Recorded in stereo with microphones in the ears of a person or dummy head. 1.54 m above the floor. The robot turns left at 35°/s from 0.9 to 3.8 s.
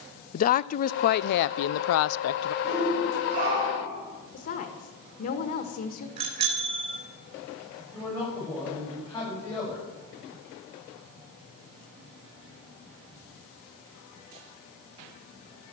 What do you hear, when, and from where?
0.3 s a woman speaking: 140° left, 0.5 m; by 2.5 s 85° left, 0.5 m
2.6 s a shout: 25° right, 5.5 m; by 4.0 s 65° right, 5.5 m
4.3 s a woman speaking: 50° left (ahead or behind), 1.5 m
6.2 s a bicycle bell: 55° right (ahead or behind), 3 m
7.9 s a man speaking: 20° left (ahead or behind), 7 m